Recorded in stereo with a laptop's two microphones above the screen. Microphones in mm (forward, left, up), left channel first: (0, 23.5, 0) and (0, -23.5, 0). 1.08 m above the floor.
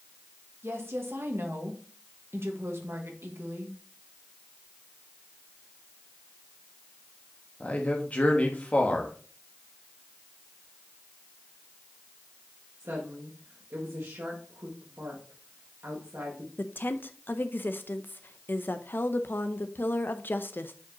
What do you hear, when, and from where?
0.6 s a woman speaking: 60° right (ahead or behind), 1.5 m
7.6 s a man speaking: 35° left (ahead or behind), 1.3 m
12.8 s a woman speaking: 70° right (ahead or behind), 1.7 m
16.6 s a woman speaking: 50° left (ahead or behind), 0.5 m